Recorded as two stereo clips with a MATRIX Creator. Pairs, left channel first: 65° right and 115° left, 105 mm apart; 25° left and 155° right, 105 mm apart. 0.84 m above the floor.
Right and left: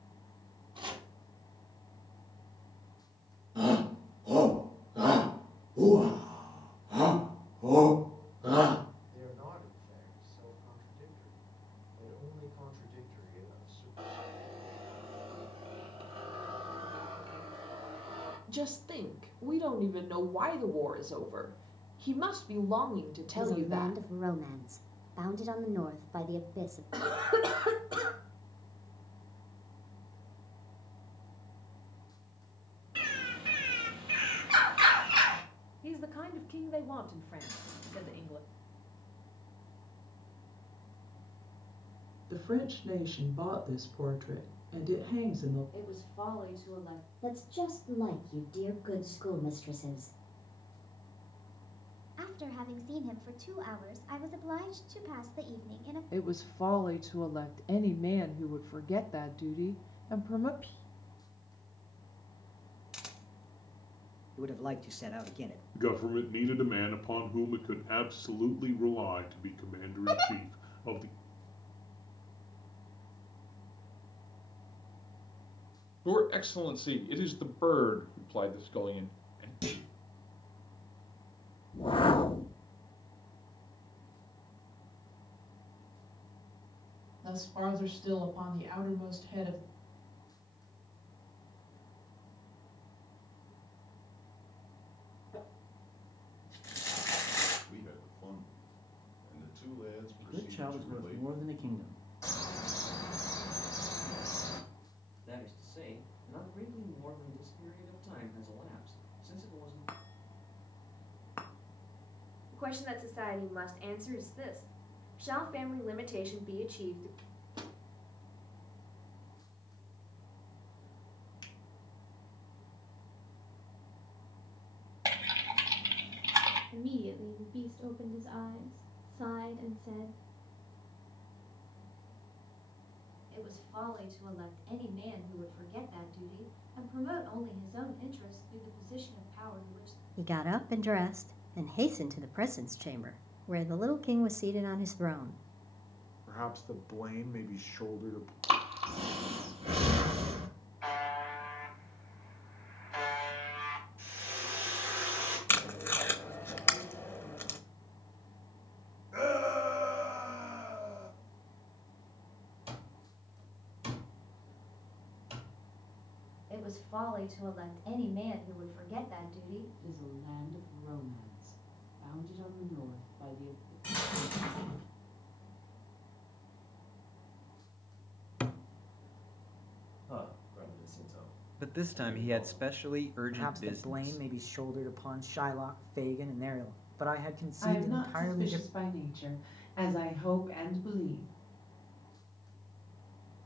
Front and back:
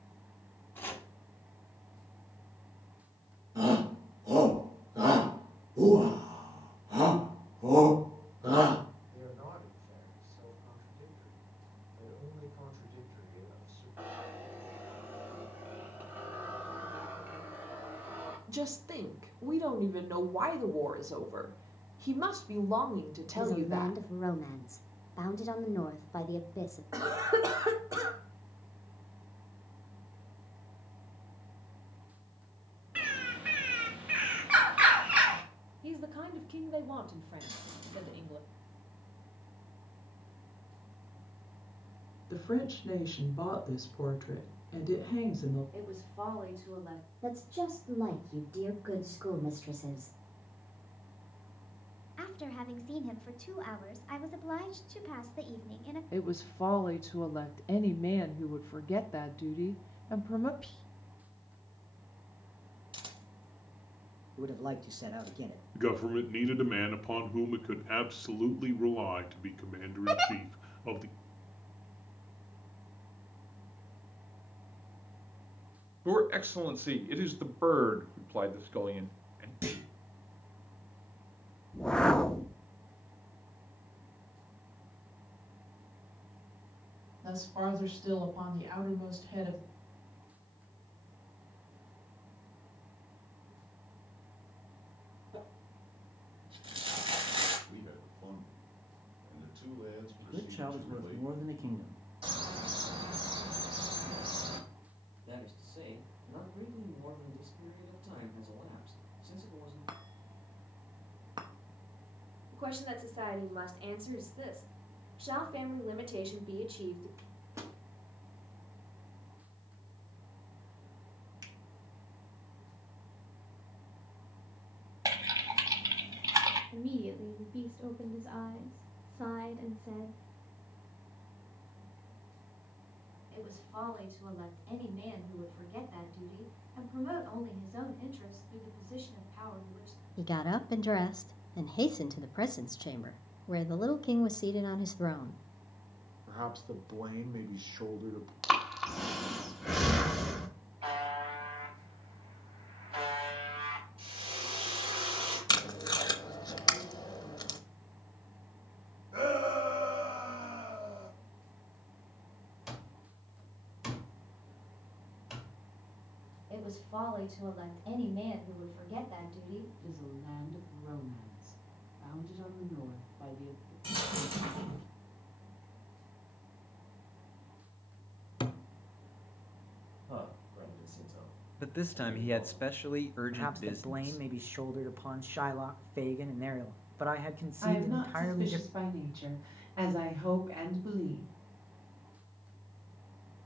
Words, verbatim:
Ah, oh, ah, ooh, ah, ah, oh, ah. They are not, in fact, self-contradictory, but only contradictory of certain. Just think, we don't even know why the war is over. He must be longing to tell you that. It is a land of romance, bounded on the north by the abyss of... He's the kind of king they want in France, said the English. The French nation bought this portrait, and it hangs in the... It was folly to elect... That's just like you, dear good schoolmistresses. After having seen him for two hours, I was obliged to pass the evening in a... It was folly to elect any man who would forget that duty and promote... Would have liked to set out again. The government needed a man upon whom it could absolutely rely to be commander-in-chief of the... Your Excellency, it is the bird, replied the scullion. And... Thus farther still upon the outermost head of... A good child is worth more than a kingdom. That is to say, not really more than this period of time has elapsed since it wasn't. The question that society must answer is this: shall family limitation be achieved? Immediately the beast opened his eyes, sighed, and said, it was folly to elect any man who would forget that duty and promote only his own interests through the position of power to which... He got up and dressed and hastened to the presence chamber, where the little king was seated on his throne. Perhaps the blame may be shouldered upon... It was folly to elect any man who would forget that duty. It is a land of romance, bounded on the north by the... Huh, Jacinto. But this time he had specially urgent Perhaps business. Perhaps the blame may be shouldered upon Shylock, Fagin, and Ariel, but I had conceived an entirely different... I am not suspicious by nature, as I hope and believe.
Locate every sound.
0.8 s chopping: 90° left, 1.2 m
3.5 s a shout: 150° left, 3.5 m
9.1 s a man speaking: 145° left, 5 m
14.0 s a zipper: 130° left, 1.8 m
18.5 s a woman speaking: 150° left, 1.4 m
23.4 s a woman speaking: 70° left, 0.9 m
26.9 s a cough: 150° left, 1.8 m
33.0 s a bird: 130° left, 1.8 m
35.8 s a woman speaking: 135° right, 1.4 m
37.4 s a dropped coin: 135° right, 3 m
42.3 s a woman speaking: 75° left, 2 m
45.7 s a woman speaking: 90° right, 1.7 m
47.2 s a woman speaking: 90° right, 1.7 m
52.2 s a woman speaking: 100° left, 1.1 m
56.1 s a woman speaking: 35° right, 0.5 m
60.6 s whispering: 55° right, 0.7 m
62.9 s a camera shutter: 165° right, 1.2 m
64.4 s a man speaking: 160° right, 1.0 m
65.8 s a man speaking: 65° right, 0.7 m
70.1 s a giggle: 75° right, 1.0 m
76.0 s a man speaking: 90° right, 0.8 m
79.6 s a clunk: 140° left, 2 m
81.7 s a whoosh: 60° right, 0.5 m
87.2 s a woman speaking: 150° left, 5 m
95.3 s crumpling: 130° right, 3.5 m
97.7 s a man speaking: 140° right, 3.5 m
100.2 s a man speaking: 155° left, 1.0 m
102.2 s a bird: 125° right, 2 m
105.3 s a man speaking: 160° right, 4 m
109.9 s a chime: 130° right, 1.0 m
112.5 s a woman speaking: 170° right, 2 m
117.2 s a microwave: 145° left, 1.4 m
121.4 s a finger snap: 110° right, 1.8 m
125.0 s typing on a keyboard: 155° left, 1.1 m
126.7 s a woman speaking: 130° left, 0.9 m
133.3 s a woman speaking: 135° left, 4.5 m
140.2 s a woman speaking: 55° left, 0.6 m
146.3 s a man speaking: 125° right, 1.1 m
148.4 s breathing: 115° left, 1.2 m
150.8 s a buzzer: 150° right, 4.5 m
154.0 s frying: straight behind, 4 m
155.5 s tape being pulled: 10° right, 0.8 m
159.1 s a shout: 170° left, 4 m
162.7 s an alarm clock: 115° left, 2 m
166.5 s a woman speaking: 165° right, 4 m
169.8 s a woman speaking: 125° left, 2.5 m
173.8 s a dropped coin: 140° right, 4 m
178.4 s a thud: 10° left, 0.6 m
180.1 s a man speaking: 140° right, 4 m
181.6 s a man speaking: 70° left, 0.5 m
183.3 s a man speaking: 145° left, 0.6 m
187.6 s a woman speaking: 120° right, 1.8 m